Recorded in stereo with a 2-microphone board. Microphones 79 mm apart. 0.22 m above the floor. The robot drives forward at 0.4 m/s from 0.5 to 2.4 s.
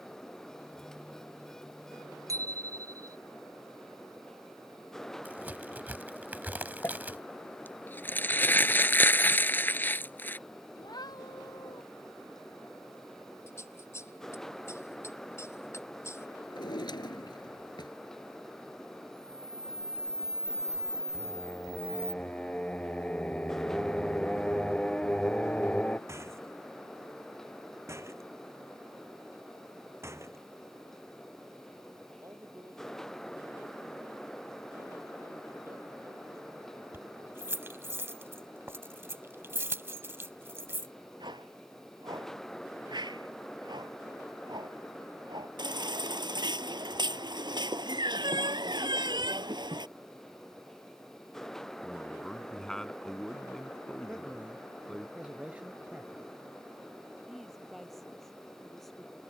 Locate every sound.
2.3 s a bicycle bell: 45° right (ahead or behind)
5.2 s a crack: 25° right (ahead or behind)
6.8 s crumpling: 25° left (ahead or behind)
10.8 s a cat meowing: 60° left (ahead or behind)
13.5 s scissors: 35° left (ahead or behind)
16.5 s a drawer: 70° left (ahead or behind)
19.1 s a camera shutter: 10° right (ahead or behind)
21.1 s singing: 15° left (ahead or behind)
26.1 s a rattle: 35° right (ahead or behind)
32.2 s a man speaking: 40° right (ahead or behind)
36.9 s keys jangling: 30° right (ahead or behind)
41.2 s a whoosh: 75° right (ahead or behind)
45.6 s a baby crying: 70° right (ahead or behind)
51.8 s a man speaking: 10° left (ahead or behind)
54.1 s a man speaking: 15° right (ahead or behind)
57.3 s a woman speaking: centre (ahead or behind)